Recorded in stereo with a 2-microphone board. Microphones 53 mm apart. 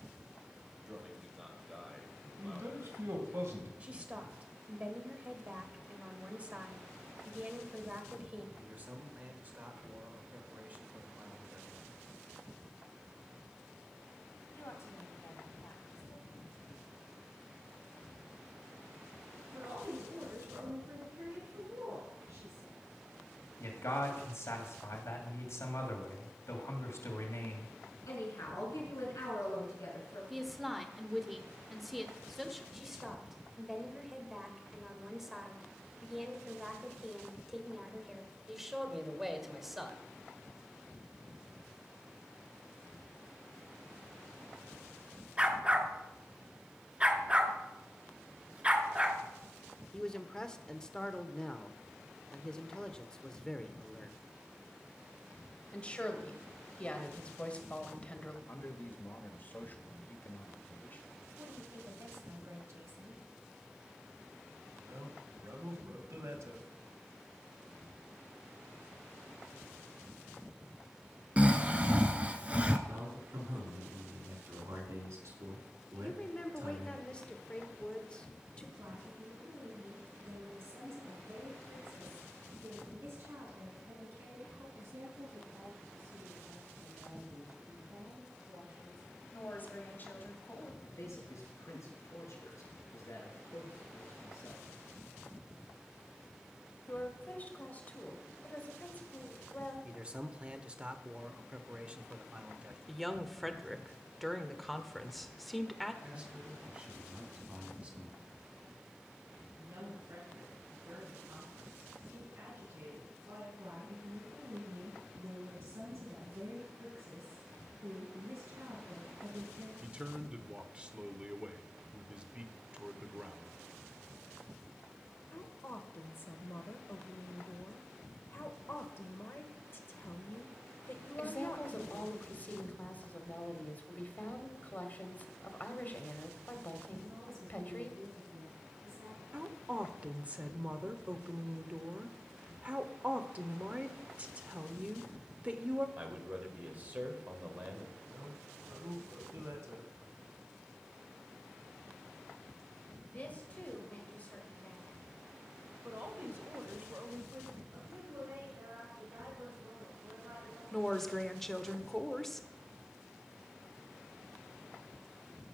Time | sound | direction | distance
0.8 | a man speaking | 20° right (ahead or behind) | 2.5 m
2.4 | a man speaking | 60° right (ahead or behind) | 2.5 m
3.8 | a woman speaking | 25° right (ahead or behind) | 1.4 m
8.6 | a man speaking | 35° right (ahead or behind) | 1.7 m
14.5 | a woman speaking | 60° left (ahead or behind) | 3 m
19.5 | a woman speaking | 65° right (ahead or behind) | 5 m
23.6 | a man speaking | 65° left (ahead or behind) | 2.5 m
28.1 | a woman speaking | 75° left (ahead or behind) | 4 m
30.3 | a woman speaking | centre (ahead or behind) | 1.1 m
32.7 | a woman speaking | 5° right (ahead or behind) | 1.8 m
38.5 | a man speaking | 5° right (ahead or behind) | 1.7 m
45.4 | a dog barking | 25° right (ahead or behind) | 1.2 m
49.9 | a man speaking | 15° left (ahead or behind) | 0.8 m
55.7 | a woman speaking | 25° left (ahead or behind) | 1.5 m
58.5 | a man speaking | 40° left (ahead or behind) | 1.3 m
61.4 | a woman speaking | 60° right (ahead or behind) | 2.5 m
64.8 | a man speaking | 70° right (ahead or behind) | 2 m
71.4 | snoring | 30° right (ahead or behind) | 0.9 m
72.9 | a man speaking | 75° right (ahead or behind) | 5 m
76.0 | a woman speaking | 20° left (ahead or behind) | 1.2 m
78.8 | a woman speaking | 50° right (ahead or behind) | 5 m
84.8 | a woman speaking | 80° right | 6 m
89.3 | a woman speaking | 40° left (ahead or behind) | 2.5 m
90.8 | a man speaking | 65° left (ahead or behind) | 5 m
96.9 | a woman speaking | 30° left (ahead or behind) | 2 m
99.8 | a man speaking | 20° right (ahead or behind) | 0.8 m
102.9 | a woman speaking | centre (ahead or behind) | 1.0 m
106.0 | a man speaking | 25° right (ahead or behind) | 2.5 m
109.6 | a woman speaking | 65° right (ahead or behind) | 5.5 m
113.6 | a woman speaking | 75° right (ahead or behind) | 3.5 m
119.8 | a man speaking | 20° right (ahead or behind) | 0.8 m
125.3 | a woman speaking | 45° left (ahead or behind) | 1.2 m
131.2 | a woman speaking | 35° left (ahead or behind) | 1.5 m
137.0 | a woman speaking | 65° right (ahead or behind) | 5.5 m
139.3 | a woman speaking | 25° right (ahead or behind) | 0.8 m
146.0 | a man speaking | 35° right (ahead or behind) | 1.6 m
148.0 | a man speaking | 65° right (ahead or behind) | 2.5 m
153.1 | a woman speaking | 30° left (ahead or behind) | 1.8 m
155.8 | a woman speaking | 40° right (ahead or behind) | 1.6 m
157.7 | a woman speaking | 70° right (ahead or behind) | 5.5 m
160.7 | a woman speaking | 5° left (ahead or behind) | 0.8 m